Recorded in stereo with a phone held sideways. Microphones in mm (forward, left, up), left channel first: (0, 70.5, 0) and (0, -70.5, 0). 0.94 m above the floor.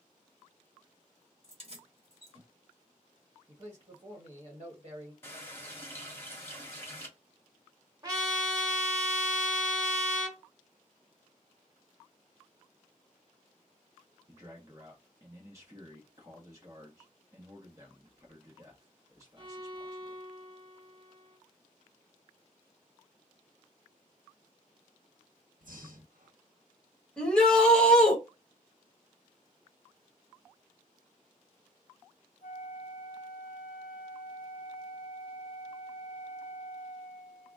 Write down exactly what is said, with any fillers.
He placed before me a note very... He dragged her out, and in his fury called his guards and ordered them to put her to death as fast as possible. No!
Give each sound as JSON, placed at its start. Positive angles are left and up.
{"t": 1.4, "sound": "keys jangling", "side_deg": -45, "distance_m": 1.2}
{"t": 3.5, "sound": "a man speaking", "side_deg": -35, "distance_m": 1.5}
{"t": 5.2, "sound": "a running tap", "side_deg": 15, "distance_m": 1.4}
{"t": 8.0, "sound": "a trumpet", "side_deg": -30, "distance_m": 0.9}
{"t": 14.3, "sound": "a man speaking", "side_deg": -20, "distance_m": 0.9}
{"t": 19.4, "sound": "a violin", "side_deg": -35, "distance_m": 1.5}
{"t": 25.6, "sound": "breathing", "side_deg": -75, "distance_m": 1.0}
{"t": 27.2, "sound": "a shout", "side_deg": 10, "distance_m": 1.4}
{"t": 32.4, "sound": "a flute", "side_deg": 75, "distance_m": 0.7}